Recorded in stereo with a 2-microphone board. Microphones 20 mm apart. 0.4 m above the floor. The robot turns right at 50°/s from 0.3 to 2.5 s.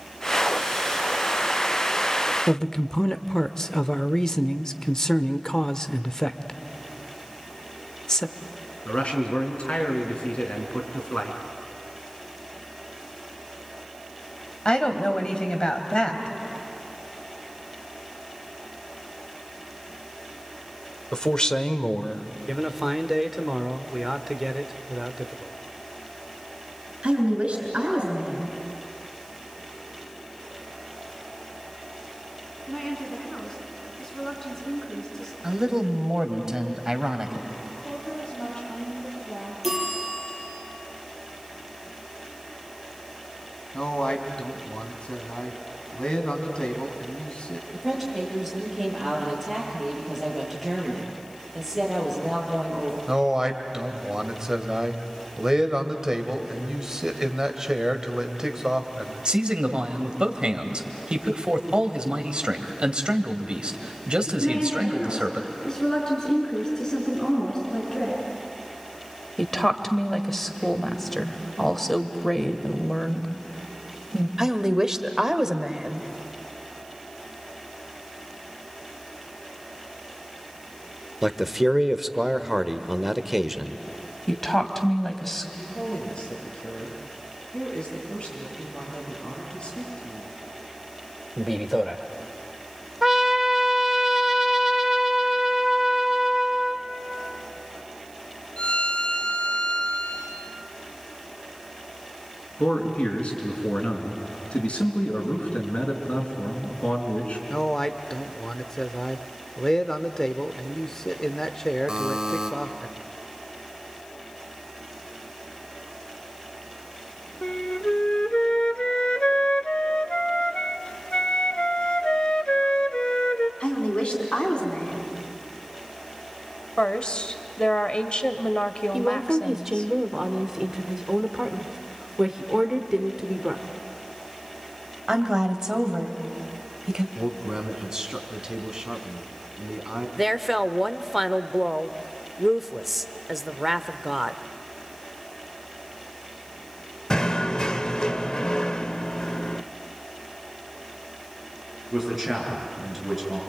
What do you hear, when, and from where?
2.5 s a man speaking: 25° left (ahead or behind), 0.8 m
8.8 s a man speaking: 70° left (ahead or behind), 4 m
14.7 s a woman speaking: 50° left (ahead or behind), 2.5 m
21.1 s a man speaking: 35° left (ahead or behind), 1.1 m
22.5 s a man speaking: 10° right (ahead or behind), 1.2 m
27.0 s a woman speaking: 70° right (ahead or behind), 4 m
32.7 s a woman speaking: 25° left (ahead or behind), 5 m
35.4 s a man speaking: 30° right (ahead or behind), 2.5 m
37.7 s a woman speaking: 50° left (ahead or behind), 9.5 m
39.6 s a bell: centre (ahead or behind), 7 m
43.7 s a man speaking: 60° left (ahead or behind), 3 m
47.7 s a woman speaking: centre (ahead or behind), 7.5 m
53.1 s a man speaking: 25° right (ahead or behind), 2.0 m
59.2 s a man speaking: 50° right (ahead or behind), 2 m
64.4 s a woman speaking: 30° left (ahead or behind), 5 m
69.4 s a woman speaking: 5° left (ahead or behind), 1.8 m
74.4 s a woman speaking: 30° right (ahead or behind), 1.5 m
81.2 s a man speaking: 15° right (ahead or behind), 1.1 m
84.3 s a woman speaking: 15° left (ahead or behind), 2 m
85.6 s a woman speaking: 60° left (ahead or behind), 8.5 m
91.4 s a man speaking: 5° right (ahead or behind), 0.9 m
93.0 s a trumpet: 20° right (ahead or behind), 1.0 m
98.6 s a violin: 60° left (ahead or behind), 1.7 m
102.6 s a man speaking: 75° left (ahead or behind), 4 m
107.5 s a man speaking: 20° left (ahead or behind), 0.8 m
111.9 s a buzzer: 35° right (ahead or behind), 2.5 m
117.4 s a flute: 55° left (ahead or behind), 0.8 m
123.6 s a woman speaking: 65° left (ahead or behind), 4.5 m
126.8 s a woman speaking: 50° left (ahead or behind), 1.4 m
128.9 s a woman speaking: 20° right (ahead or behind), 1.3 m
135.1 s a woman speaking: 30° right (ahead or behind), 2.5 m
137.2 s a man speaking: 30° right (ahead or behind), 3 m
140.2 s a woman speaking: 10° right (ahead or behind), 0.8 m
147.1 s knocking: 40° left (ahead or behind), 0.7 m
151.9 s a man speaking: centre (ahead or behind), 7 m